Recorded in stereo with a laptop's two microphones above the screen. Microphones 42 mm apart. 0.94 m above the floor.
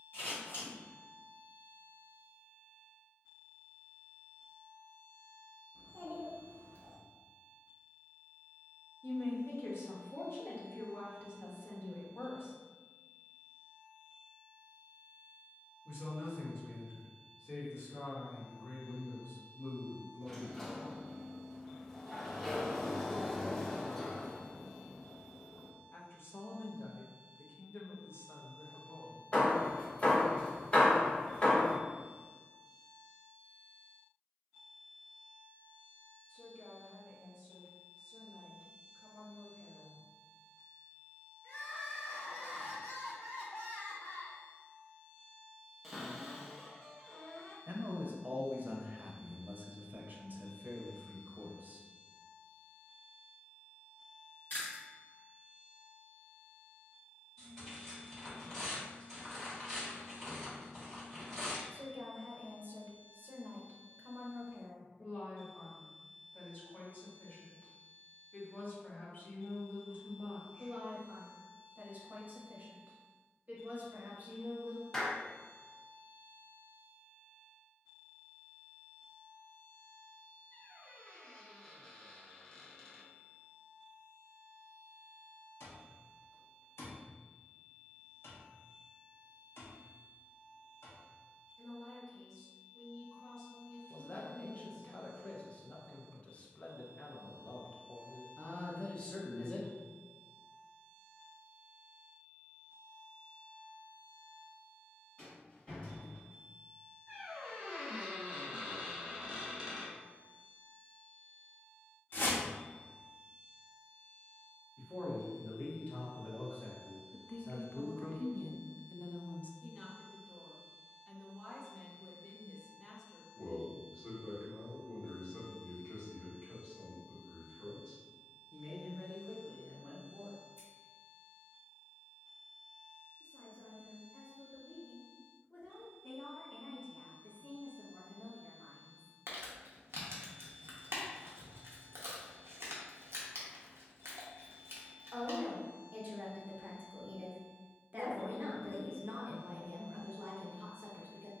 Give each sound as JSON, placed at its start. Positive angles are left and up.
{"t": 0.1, "sound": "scissors", "side_deg": 65, "distance_m": 1.7}
{"t": 5.8, "sound": "a child speaking", "side_deg": -55, "distance_m": 0.9}
{"t": 9.0, "sound": "a woman speaking", "side_deg": 65, "distance_m": 1.0}
{"t": 15.8, "sound": "a man speaking", "side_deg": 70, "distance_m": 1.8}
{"t": 20.2, "sound": "a sliding door", "side_deg": 5, "distance_m": 0.5}
{"t": 25.9, "sound": "a woman speaking", "side_deg": 65, "distance_m": 0.6}
{"t": 29.3, "sound": "hammering", "side_deg": 30, "distance_m": 0.7}
{"t": 36.3, "sound": "a woman speaking", "side_deg": -20, "distance_m": 1.4}
{"t": 41.4, "sound": "crying", "side_deg": 55, "distance_m": 1.3}
{"t": 45.8, "sound": "a cupboard door", "side_deg": 0, "distance_m": 0.7}
{"t": 47.7, "sound": "a man speaking", "side_deg": -45, "distance_m": 0.7}
{"t": 54.5, "sound": "chewing", "side_deg": 45, "distance_m": 1.6}
{"t": 57.4, "sound": "tearing paper", "side_deg": 10, "distance_m": 1.8}
{"t": 61.7, "sound": "a woman speaking", "side_deg": -50, "distance_m": 0.7}
{"t": 65.0, "sound": "a woman speaking", "side_deg": 45, "distance_m": 1.2}
{"t": 70.6, "sound": "a woman speaking", "side_deg": -40, "distance_m": 0.8}
{"t": 74.9, "sound": "a clap", "side_deg": 15, "distance_m": 0.5}
{"t": 80.5, "sound": "a squeak", "side_deg": 15, "distance_m": 0.6}
{"t": 85.6, "sound": "an alarm clock", "side_deg": 80, "distance_m": 0.8}
{"t": 91.6, "sound": "a woman speaking", "side_deg": 10, "distance_m": 1.7}
{"t": 93.9, "sound": "a man speaking", "side_deg": 30, "distance_m": 0.6}
{"t": 98.4, "sound": "a man speaking", "side_deg": 25, "distance_m": 0.6}
{"t": 105.2, "sound": "a rattle", "side_deg": 30, "distance_m": 1.8}
{"t": 107.1, "sound": "a squeak", "side_deg": -20, "distance_m": 0.9}
{"t": 112.1, "sound": "a whoosh", "side_deg": 50, "distance_m": 0.7}
{"t": 114.8, "sound": "a man speaking", "side_deg": 45, "distance_m": 1.0}
{"t": 117.1, "sound": "a woman speaking", "side_deg": 40, "distance_m": 0.5}
{"t": 119.6, "sound": "a woman speaking", "side_deg": 0, "distance_m": 0.7}
{"t": 123.3, "sound": "a man speaking", "side_deg": 15, "distance_m": 1.8}
{"t": 128.5, "sound": "a man speaking", "side_deg": -30, "distance_m": 0.9}
{"t": 130.6, "sound": "scissors", "side_deg": 70, "distance_m": 1.8}
{"t": 133.2, "sound": "a woman speaking", "side_deg": 55, "distance_m": 1.4}
{"t": 136.0, "sound": "a woman speaking", "side_deg": 65, "distance_m": 0.7}
{"t": 139.3, "sound": "crumpling", "side_deg": -70, "distance_m": 0.7}
{"t": 145.1, "sound": "a woman speaking", "side_deg": -40, "distance_m": 0.8}
{"t": 147.9, "sound": "a woman speaking", "side_deg": -60, "distance_m": 0.6}